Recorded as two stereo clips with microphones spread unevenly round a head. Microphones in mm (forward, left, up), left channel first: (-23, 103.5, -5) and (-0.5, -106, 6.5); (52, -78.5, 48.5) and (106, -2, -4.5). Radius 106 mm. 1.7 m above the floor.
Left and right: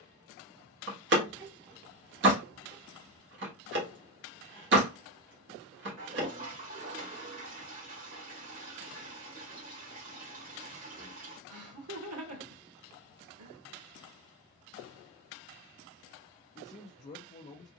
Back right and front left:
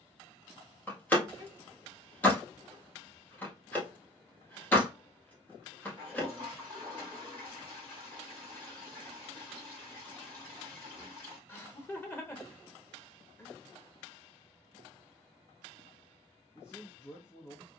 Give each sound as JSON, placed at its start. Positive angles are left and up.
{"t": 0.9, "sound": "a door slam", "azimuth_deg": -90, "distance_m": 1.4}
{"t": 6.0, "sound": "a toilet flushing", "azimuth_deg": -110, "distance_m": 1.8}
{"t": 11.5, "sound": "laughter", "azimuth_deg": -60, "distance_m": 1.6}
{"t": 16.6, "sound": "a man speaking", "azimuth_deg": 160, "distance_m": 0.7}